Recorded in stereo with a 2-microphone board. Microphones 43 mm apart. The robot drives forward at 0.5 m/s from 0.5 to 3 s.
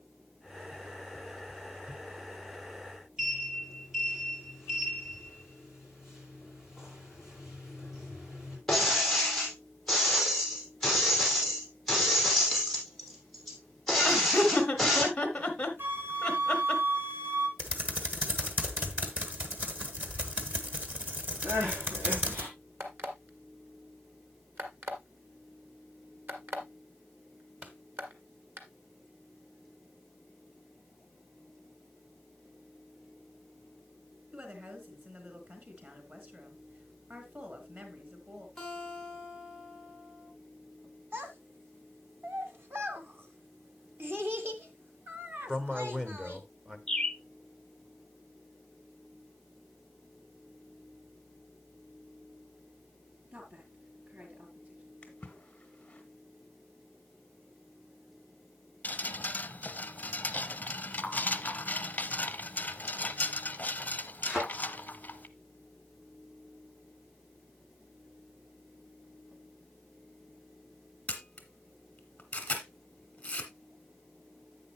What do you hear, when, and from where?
3.2 s a sliding door: 15° right (ahead or behind), 9.5 m
8.7 s breaking glass: 5° left (ahead or behind), 4 m
14.1 s laughter: 20° left (ahead or behind), 3 m
15.8 s a flute: 60° right (ahead or behind), 1.5 m
17.6 s typing on a keyboard: 40° right (ahead or behind), 1.8 m
21.4 s crying: 70° right (ahead or behind), 6 m
22.8 s an alarm clock: 60° right (ahead or behind), 1.8 m
27.6 s a pop: 40° right (ahead or behind), 1.4 m
34.3 s a woman speaking: 50° right (ahead or behind), 3.5 m
38.6 s a guitar: 5° left (ahead or behind), 4 m
41.1 s a child speaking: 60° right (ahead or behind), 2 m
45.5 s a man speaking: 15° right (ahead or behind), 1.6 m
46.9 s a bird: 10° left (ahead or behind), 1.6 m
53.3 s a woman speaking: 50° right (ahead or behind), 4.5 m
55.0 s a splash: 20° left (ahead or behind), 2.5 m
58.8 s dripping: 40° left (ahead or behind), 0.7 m
64.3 s a thud: 15° right (ahead or behind), 6 m
71.1 s a camera shutter: 30° left (ahead or behind), 1.9 m